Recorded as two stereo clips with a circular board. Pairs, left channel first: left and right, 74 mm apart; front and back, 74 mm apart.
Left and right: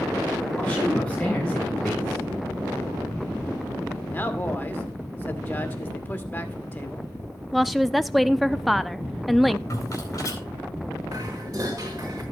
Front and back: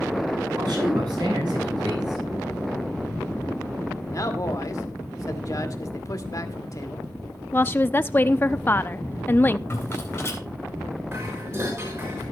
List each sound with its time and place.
0.6 s a man speaking: 165° left, 7 m
4.1 s a man speaking: 30° left, 2.0 m
7.5 s a woman speaking: straight ahead, 0.6 m
9.7 s a rattle: 55° left, 3.5 m
11.1 s dishes clattering: 130° right, 5.5 m